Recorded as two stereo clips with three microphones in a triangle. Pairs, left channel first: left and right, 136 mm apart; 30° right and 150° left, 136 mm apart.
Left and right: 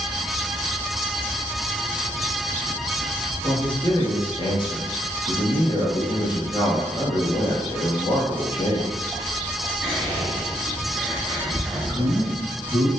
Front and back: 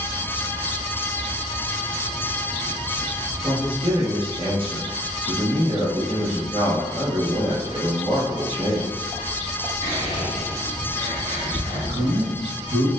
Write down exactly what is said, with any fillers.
From beginning expansion, the demeanor of the image of God underwent a remarkable change. Who? Who?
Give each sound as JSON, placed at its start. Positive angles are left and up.
{"t": 3.4, "sound": "a man speaking", "azimuth_deg": 125, "distance_m": 1.5}
{"t": 9.8, "sound": "whispering", "azimuth_deg": -175, "distance_m": 1.2}
{"t": 11.9, "sound": "a man speaking", "azimuth_deg": 140, "distance_m": 1.3}